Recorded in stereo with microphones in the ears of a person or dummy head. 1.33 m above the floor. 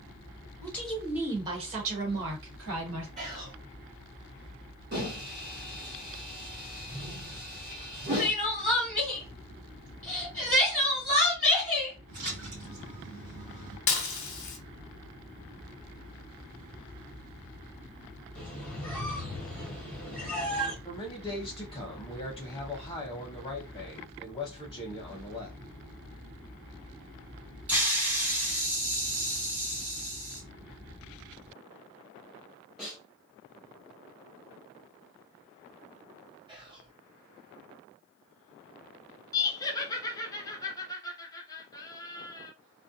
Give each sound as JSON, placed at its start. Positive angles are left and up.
{"t": 0.6, "sound": "a woman speaking", "side_deg": 10, "distance_m": 1.2}
{"t": 3.2, "sound": "whispering", "side_deg": -40, "distance_m": 0.9}
{"t": 4.9, "sound": "a whoosh", "side_deg": -50, "distance_m": 1.3}
{"t": 8.2, "sound": "crying", "side_deg": 5, "distance_m": 1.6}
{"t": 12.1, "sound": "a splash", "side_deg": -45, "distance_m": 1.6}
{"t": 13.9, "sound": "dishes clattering", "side_deg": 65, "distance_m": 0.9}
{"t": 18.4, "sound": "a squeak", "side_deg": 5, "distance_m": 1.4}
{"t": 20.9, "sound": "a man speaking", "side_deg": 20, "distance_m": 0.6}
{"t": 27.7, "sound": "a hiss", "side_deg": -10, "distance_m": 1.1}
{"t": 32.8, "sound": "a snare drum", "side_deg": -5, "distance_m": 1.3}
{"t": 36.5, "sound": "whispering", "side_deg": -25, "distance_m": 0.8}
{"t": 39.3, "sound": "laughter", "side_deg": 20, "distance_m": 0.7}